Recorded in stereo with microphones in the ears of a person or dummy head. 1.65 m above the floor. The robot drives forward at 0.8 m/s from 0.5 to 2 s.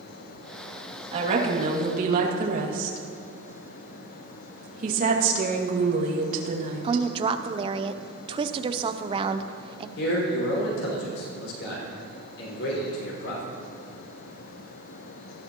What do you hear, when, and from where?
1.1 s a woman speaking: 35° right (ahead or behind), 2.5 m; by 7.0 s 50° right (ahead or behind), 2 m
6.8 s a woman speaking: 30° right (ahead or behind), 0.7 m
10.0 s a man speaking: 75° left (ahead or behind), 5.5 m